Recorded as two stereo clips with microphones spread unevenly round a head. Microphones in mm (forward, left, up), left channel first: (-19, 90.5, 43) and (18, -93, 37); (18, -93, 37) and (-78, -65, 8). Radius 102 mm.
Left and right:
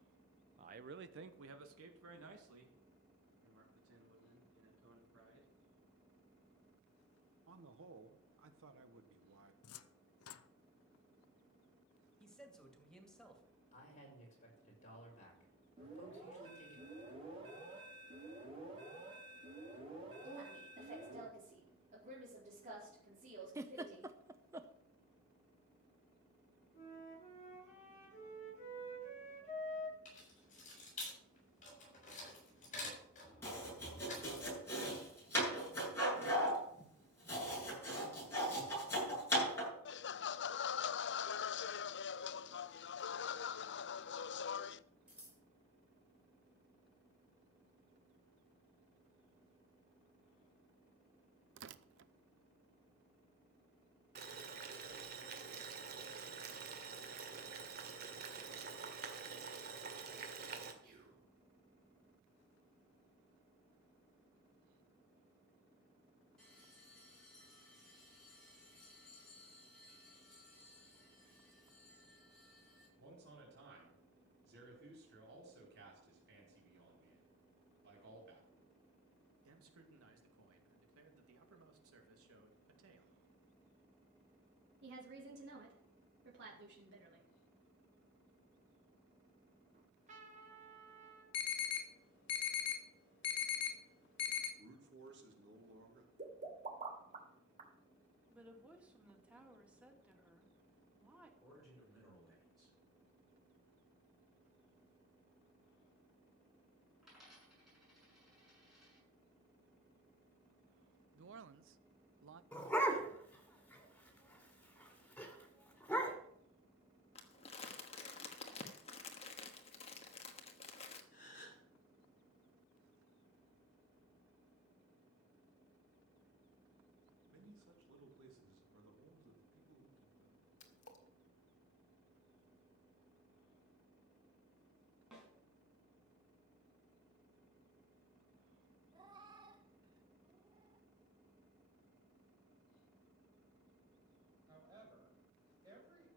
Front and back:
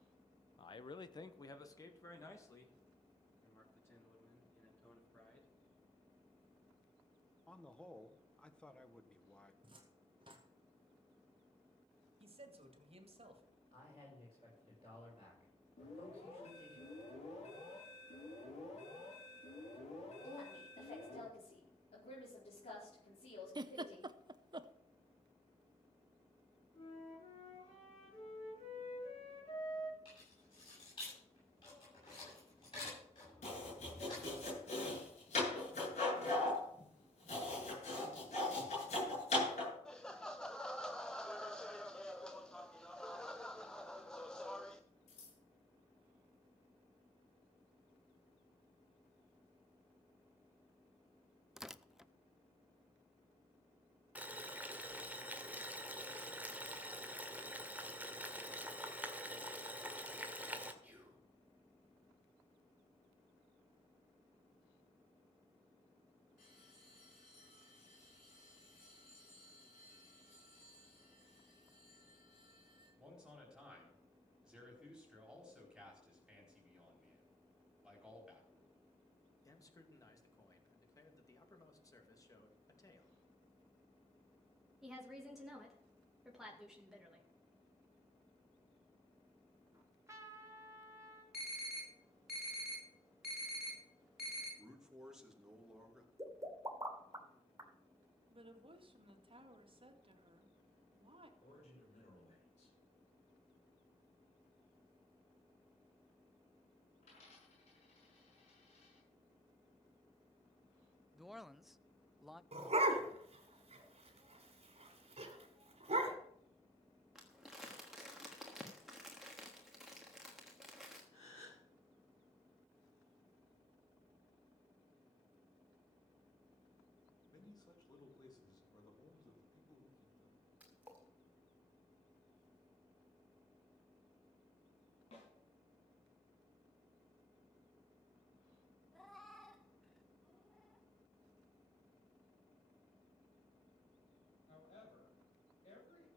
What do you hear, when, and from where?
0.6 s a man speaking: 20° right, 0.6 m; by 5.5 s 80° right, 4.5 m
7.5 s a man speaking: 95° right, 1.5 m
9.6 s a cupboard door: 95° left, 0.6 m
12.2 s a man speaking: 170° right, 2 m
13.7 s a man speaking: 45° left, 5 m
15.8 s an alarm: 15° right, 5.5 m
20.2 s a woman speaking: 20° right, 4.5 m
23.6 s a giggle: 150° right, 0.6 m
26.7 s a flute: 50° left, 8.5 m
30.1 s keys jangling: 50° left, 7 m
33.4 s chopping: 25° left, 9.5 m
39.9 s laughter: 70° left, 0.5 m
45.1 s scissors: 5° left, 7 m
51.6 s tearing paper: 100° right, 0.6 m
54.1 s boiling: 110° right, 1.9 m
60.8 s whispering: 120° right, 4 m
66.4 s a bell: 15° left, 8.5 m
73.0 s a man speaking: 110° right, 4.5 m
79.5 s a man speaking: 70° right, 2.5 m
84.8 s a woman speaking: 110° right, 2.5 m
89.7 s a trumpet: 130° right, 2.5 m
91.3 s an alarm: 75° left, 3 m
94.6 s a man speaking: 110° right, 3 m
96.2 s a pop: 130° right, 2.5 m
98.3 s a woman speaking: 160° right, 2 m
101.4 s a man speaking: 10° left, 6.5 m
107.0 s a dropped coin: 10° left, 7 m
111.2 s a man speaking: 105° right, 0.7 m
112.5 s a dog barking: 175° right, 2.5 m
117.2 s crumpling: 55° left, 1.2 m
121.1 s a gasp: 55° left, 8 m
127.3 s a man speaking: 65° right, 3.5 m
130.6 s a splash: 70° left, 1.5 m
135.1 s a snare drum: 10° left, 5 m
138.9 s a cat meowing: 40° right, 0.8 m
144.5 s a woman speaking: 5° right, 6.5 m